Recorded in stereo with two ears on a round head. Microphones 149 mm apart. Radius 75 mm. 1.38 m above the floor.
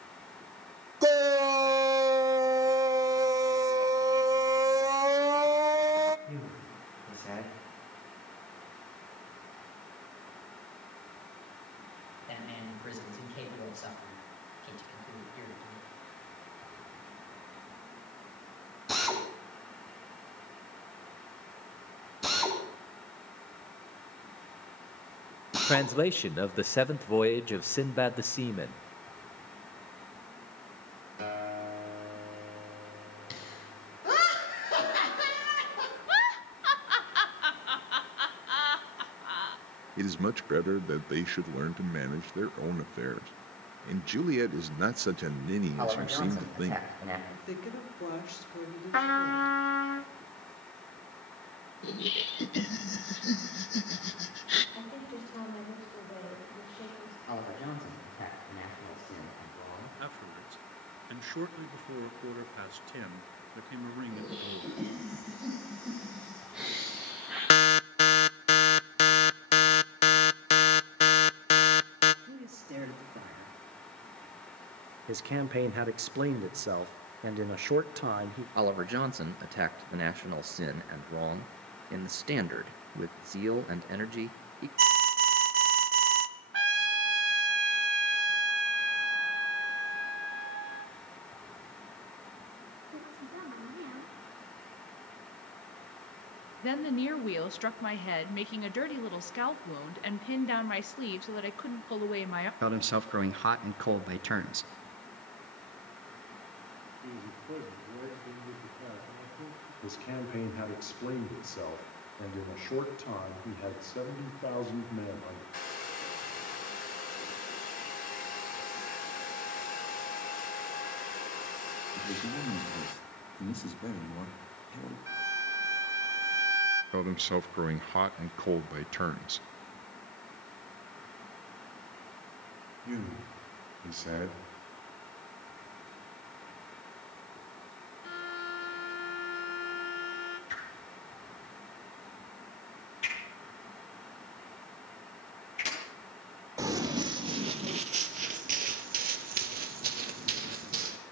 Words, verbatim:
That man in prison is incapable of suffering. Came to conclude irritably. Translation of The Seventh Voyage of Sinbad the Seaman. It is much better that they should learn to manage their own affairs. And Juliet is not such a ninny as you seem to think. Thinking of Flash Splendid I think just how my wistful way would shape us. Oliver Johnson attacked the national sin and wrong. Afterwards, and shortly before a quarter past ten, there came a ring at the door. Stared at the fire. His campaign had explained itself, and in a short time he... Oliver Johnson attacked the national sin and wrong in the Standard with zeal and energy. He... Then the near wheel struck my head, making a dirty little scalp wound, and pinned down my sleeve so that I couldn't pull away my arm. Felt himself growing hot and cold by turns. His campaign had explained itself, and in a short time he had seventy thousand men under. There's a woman's voice, and Missus Barrymore held. Felt himself growing hot and cold by turns. You, he said.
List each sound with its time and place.
1.0 s a shout: 20° right (ahead or behind), 0.9 m
6.3 s a man speaking: 10° left (ahead or behind), 8.5 m
12.2 s a man speaking: 45° left (ahead or behind), 10 m
18.9 s a drill: centre (ahead or behind), 6.5 m
25.7 s a man speaking: 15° left (ahead or behind), 0.8 m
31.2 s a guitar: 55° right (ahead or behind), 2.5 m
33.3 s laughter: 60° left (ahead or behind), 6.5 m
36.1 s a giggle: 75° left (ahead or behind), 1.1 m
40.0 s a man speaking: 60° right (ahead or behind), 0.5 m
45.8 s a man speaking: 15° right (ahead or behind), 6.5 m
47.3 s a woman speaking: 65° left (ahead or behind), 4 m
48.9 s a trumpet: 75° left (ahead or behind), 2 m
51.8 s laughter: 80° left, 2 m
54.8 s a woman speaking: 30° left (ahead or behind), 5.5 m
57.3 s a man speaking: 55° left (ahead or behind), 4 m
60.0 s a man speaking: 80° right, 1.5 m
64.1 s laughter: 5° right (ahead or behind), 8.5 m
67.5 s an alarm: 35° left (ahead or behind), 0.5 m
72.2 s a man speaking: 60° right (ahead or behind), 2.5 m
75.1 s a man speaking: 65° right (ahead or behind), 1.2 m
78.5 s a man speaking: 60° right (ahead or behind), 0.9 m
84.8 s an alarm: 55° right (ahead or behind), 0.8 m
86.5 s a trumpet: 80° right, 2 m
92.9 s a woman speaking: 65° right (ahead or behind), 3 m
96.6 s a woman speaking: 75° left (ahead or behind), 1.4 m
102.6 s a man speaking: 80° right, 1.0 m
107.0 s a man speaking: 45° right (ahead or behind), 3.5 m
109.8 s a man speaking: 55° left (ahead or behind), 4 m
115.5 s a hair dryer: 50° left (ahead or behind), 3 m
121.9 s a man speaking: 35° left (ahead or behind), 2.5 m
125.1 s a violin: 20° right (ahead or behind), 1.0 m
126.9 s a man speaking: 70° right (ahead or behind), 0.7 m
132.8 s a man speaking: 50° right (ahead or behind), 2.5 m
138.0 s a violin: 70° left (ahead or behind), 1.1 m
140.5 s a whoosh: 40° left (ahead or behind), 7.5 m
146.6 s running footsteps: 20° right (ahead or behind), 2.5 m; by 151.0 s 55° right (ahead or behind), 3.5 m